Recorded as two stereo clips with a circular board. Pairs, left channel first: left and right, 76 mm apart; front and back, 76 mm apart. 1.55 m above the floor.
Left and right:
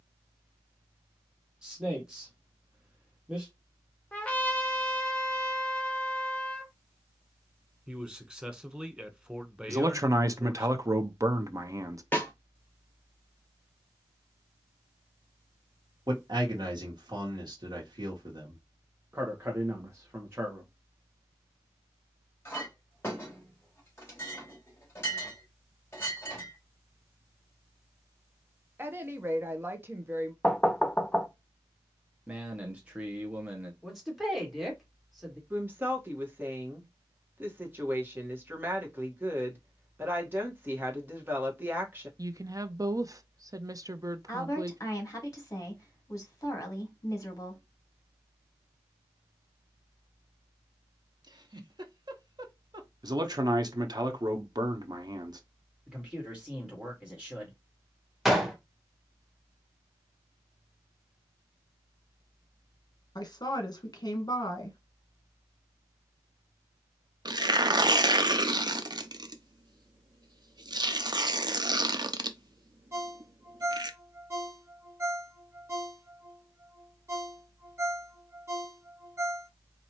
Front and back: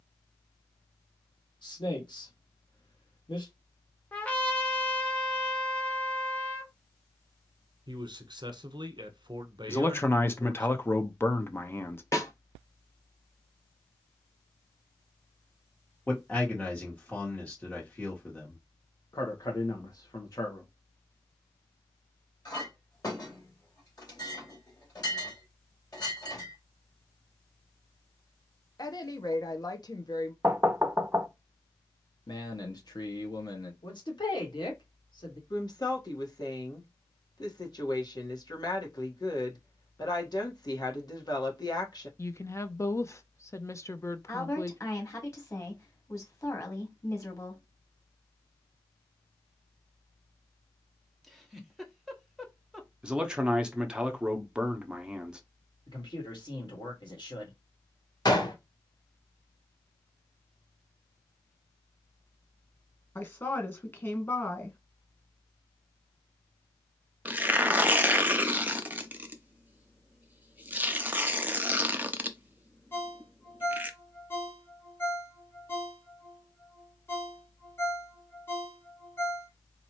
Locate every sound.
1.6 s a man speaking: 10° right, 1.8 m
4.1 s a trumpet: 40° left, 0.9 m
7.9 s a man speaking: 170° right, 1.0 m
9.7 s a man speaking: 55° right, 0.8 m
12.1 s a snare drum: 30° left, 1.2 m
16.1 s a man speaking: 75° right, 1.3 m
19.1 s a man speaking: 30° right, 1.1 m
22.4 s a clink: 35° left, 2.5 m
28.8 s a woman speaking: 30° right, 0.8 m
30.4 s knocking: 160° left, 0.5 m
32.3 s a man speaking: 20° right, 0.9 m
33.8 s a woman speaking: straight ahead, 2.0 m
35.5 s a woman speaking: 25° right, 1.4 m
42.2 s a woman speaking: 50° right, 0.6 m
44.3 s a woman speaking: 45° left, 1.9 m
51.2 s a giggle: 90° right, 0.9 m
53.0 s a man speaking: 105° right, 0.9 m
55.9 s a man speaking: 5° right, 2 m
58.2 s a gunshot: 5° right, 1.1 m
63.1 s a woman speaking: 60° left, 1.4 m
67.2 s tearing paper: 115° right, 0.5 m
72.9 s a ringtone: 50° right, 1.1 m